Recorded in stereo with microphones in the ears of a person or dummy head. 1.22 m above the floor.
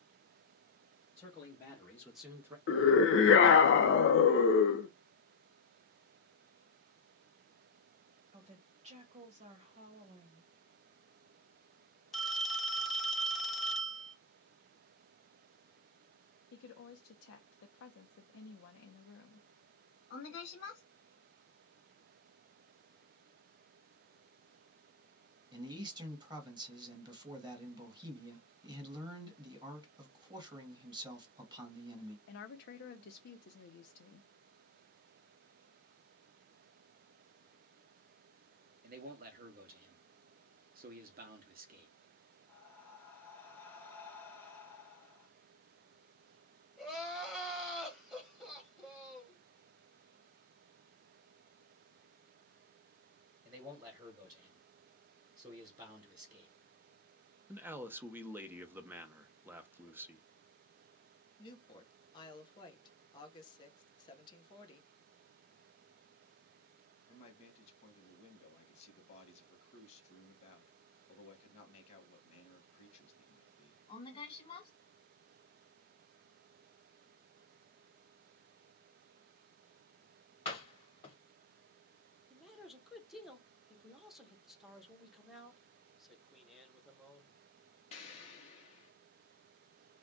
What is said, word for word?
Circling batteries would soon threaten. Oh, the jackals are howling. He could always detect the presence of anyone in the room. In the eastern provinces, and before that in Bohemia, he had learned the art of quartering himself upon the enemy. An arbitrator of disputes is no use to me. And they won't let her go to him, so he is bound to escape. And they won't let her go to him, so he is bound to escape. And Alice will be lady of the manor, laughed Lucy. Newport, Isle of Wight, August sixth, seventeen forty. From my vantage point of the window, I could see the bodies of her crew strewn about, although I could not make out what manner of creatures they might be. Onegaishimasu. It matters a good deal if we also hit the stars when we come out, said Queen Anne with a moan.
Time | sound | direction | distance
1.2 | a man speaking | 20° left (ahead or behind) | 1.3 m
2.7 | a scream | 65° left (ahead or behind) | 0.5 m
8.3 | a woman speaking | 30° right (ahead or behind) | 0.8 m
12.1 | a phone ringing | centre (ahead or behind) | 0.6 m
16.5 | a woman speaking | 75° left (ahead or behind) | 0.5 m
20.1 | a woman speaking | 75° left (ahead or behind) | 0.9 m
25.5 | a man speaking | 25° right (ahead or behind) | 1.3 m
32.3 | a woman speaking | 65° left (ahead or behind) | 0.6 m
38.8 | a man speaking | 40° right (ahead or behind) | 0.7 m
42.5 | breathing | 10° left (ahead or behind) | 0.8 m
46.8 | crying | centre (ahead or behind) | 1.1 m
53.5 | a man speaking | 25° right (ahead or behind) | 1.1 m
57.5 | a man speaking | 10° right (ahead or behind) | 0.5 m
61.4 | a woman speaking | 25° left (ahead or behind) | 0.8 m
67.1 | a man speaking | 35° left (ahead or behind) | 1.2 m
73.9 | a woman speaking | 30° left (ahead or behind) | 1.2 m
80.5 | a door slam | 35° left (ahead or behind) | 1.1 m
82.3 | a man speaking | centre (ahead or behind) | 0.9 m
87.9 | an explosion | 35° left (ahead or behind) | 0.7 m